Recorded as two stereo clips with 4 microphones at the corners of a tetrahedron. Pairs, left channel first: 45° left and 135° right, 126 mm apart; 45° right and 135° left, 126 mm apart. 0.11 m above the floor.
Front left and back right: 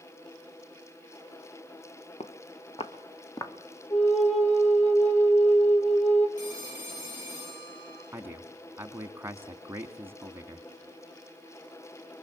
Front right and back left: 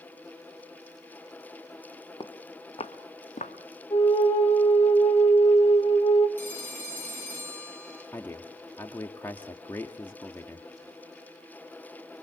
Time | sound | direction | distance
2.2 | footsteps | 10° left | 1.7 m
3.9 | a flute | 20° left | 4 m
6.4 | a phone ringing | 30° left | 9 m
8.1 | a man speaking | 90° right | 1.2 m